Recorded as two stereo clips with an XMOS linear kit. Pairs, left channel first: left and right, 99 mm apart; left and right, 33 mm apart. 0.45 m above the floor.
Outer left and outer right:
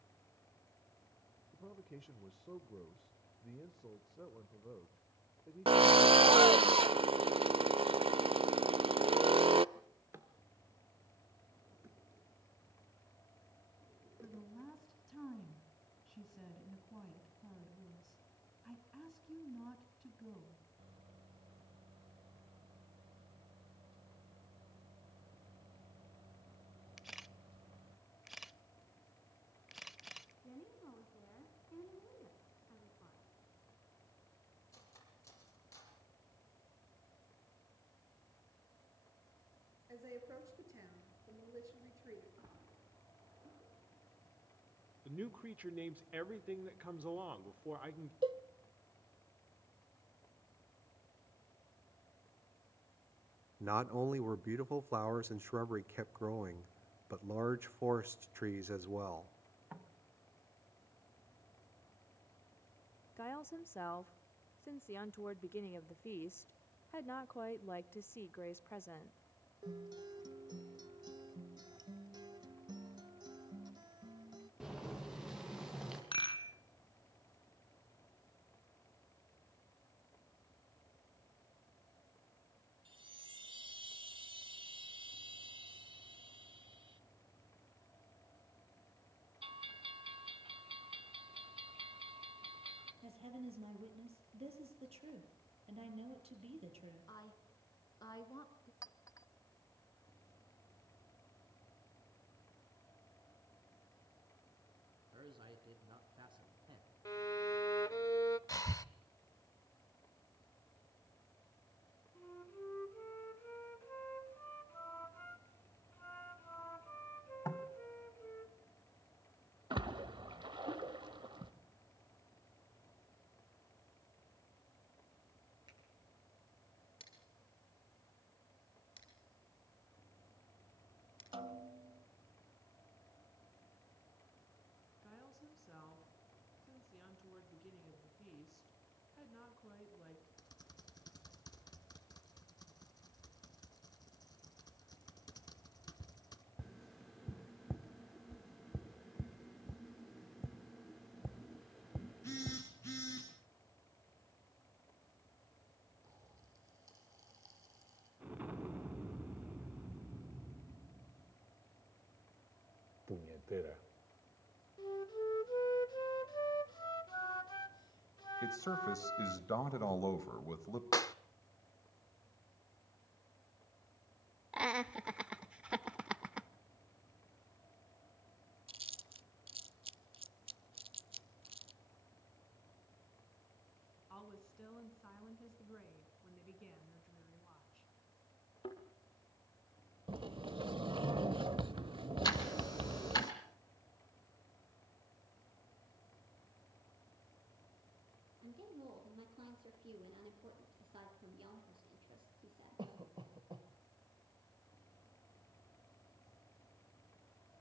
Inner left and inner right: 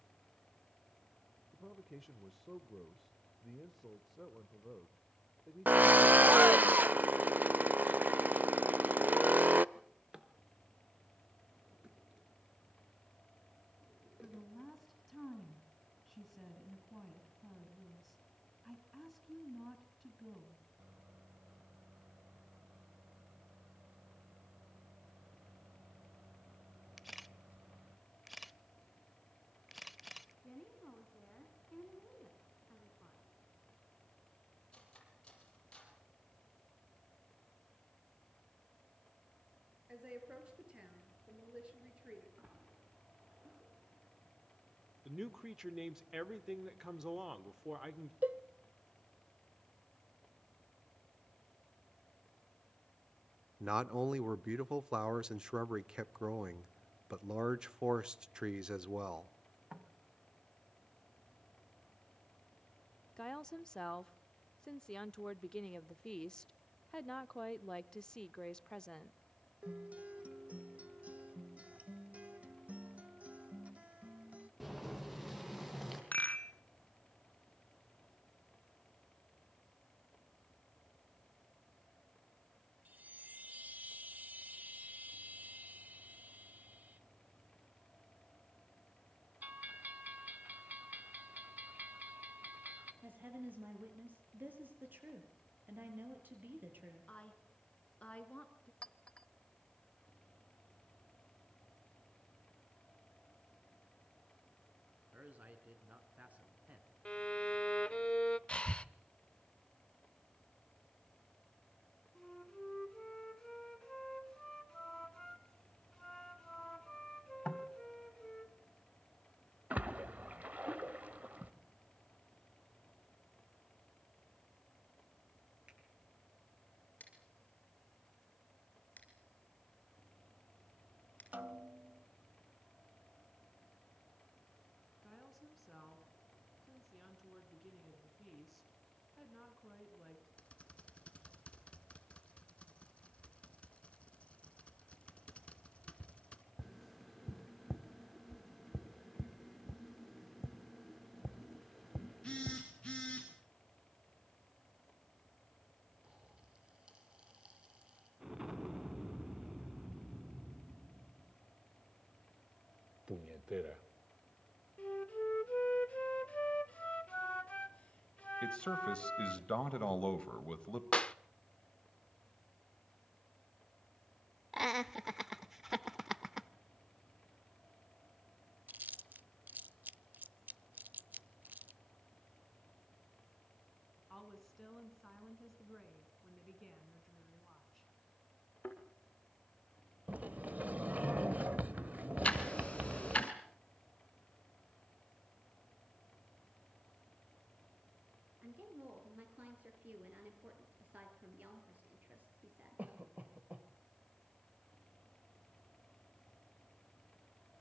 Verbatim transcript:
The provocation was so gross, the insult so unprovoked, that he... For the last time, she said in a quiet, hard voice, I ask you not to go. Jenny's always there, and Amelia, I replied. As they approached the town, the militia retreated. The new creature names everything that comes along before I can... Not only were beautiful flowers and shrubbery kept growing, but large forest trees as well. Giles himself, since the untoward beginning of the feast, had not quite liked to see Gray's present. As heaven is my witness, this is the truth, and I know it to be the truth. I, I want... Hers I did not fasten pen. Giles himself, since the untoward beginning of the feast, had not quite liked... Puñetera. Its surface is dotted all over with lip... All was still and silent as the grave when they began their dreary watch. I'm getting old and my clients are few and unimportant, aside from Yonkers' interests, he said.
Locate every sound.
1.5 s a man speaking: centre (ahead or behind), 1.4 m
5.7 s a drill: 65° right (ahead or behind), 0.5 m
9.8 s a drawer: 25° right (ahead or behind), 2.5 m
14.2 s a woman speaking: 5° right (ahead or behind), 4.5 m
20.8 s a microwave: 65° right (ahead or behind), 2 m
27.0 s a camera shutter: 5° right (ahead or behind), 0.7 m
30.4 s a woman speaking: 25° left (ahead or behind), 4 m
34.7 s cutlery clinking: 30° left (ahead or behind), 7.5 m
39.9 s a woman speaking: 30° right (ahead or behind), 10 m
42.4 s a splash: 40° right (ahead or behind), 10 m
45.0 s a man speaking: 15° right (ahead or behind), 1.2 m
48.2 s a cowbell: 55° right (ahead or behind), 1.6 m
53.6 s a man speaking: 25° right (ahead or behind), 0.8 m
59.7 s knocking: 15° right (ahead or behind), 2 m
63.2 s a woman speaking: 25° left (ahead or behind), 0.7 m
69.6 s a guitar: 45° right (ahead or behind), 1.3 m
74.6 s boiling: 5° right (ahead or behind), 5.5 m
76.1 s a rattle: 55° left (ahead or behind), 1.9 m
82.8 s a chime: 55° right (ahead or behind), 1.2 m
89.4 s a bell: 65° right (ahead or behind), 1.9 m
93.0 s a woman speaking: 80° right, 8 m
97.1 s a woman speaking: 40° left (ahead or behind), 5 m
98.8 s a clink: 35° left (ahead or behind), 0.8 m
105.1 s a man speaking: 50° right (ahead or behind), 4 m
107.0 s a violin: 35° left (ahead or behind), 0.8 m
108.5 s breathing: 35° left (ahead or behind), 1.0 m
112.2 s a flute: 20° left (ahead or behind), 3 m
117.5 s knocking: 30° left (ahead or behind), 2 m
119.7 s a splash: 50° right (ahead or behind), 1.9 m
125.7 s a finger snap: 45° right (ahead or behind), 9.5 m
127.0 s scissors: 60° left (ahead or behind), 6.5 m
131.3 s a snare drum: 60° right (ahead or behind), 1.9 m
135.0 s a woman speaking: centre (ahead or behind), 6.5 m
140.4 s typing on a keyboard: 40° left (ahead or behind), 2 m
146.6 s tapping: centre (ahead or behind), 1.2 m
152.2 s a phone buzzing: 30° left (ahead or behind), 9.5 m
156.0 s a pop: 30° right (ahead or behind), 6.5 m
158.2 s an explosion: 15° right (ahead or behind), 1.9 m
163.1 s a man speaking: 30° right (ahead or behind), 0.9 m
164.8 s a flute: 45° left (ahead or behind), 0.8 m
168.4 s a man speaking: 35° left (ahead or behind), 2.5 m
170.9 s a clap: 35° left (ahead or behind), 0.6 m
174.5 s laughter: 10° right (ahead or behind), 0.9 m
178.7 s chewing: 65° right (ahead or behind), 0.6 m
184.1 s a woman speaking: 5° left (ahead or behind), 4.5 m
188.6 s a thud: 60° left (ahead or behind), 7 m
190.1 s a sliding door: 55° right (ahead or behind), 0.9 m
192.2 s ticking: 40° left (ahead or behind), 4.5 m
198.4 s a woman speaking: 55° right (ahead or behind), 8.5 m
202.8 s a cough: 50° right (ahead or behind), 2.0 m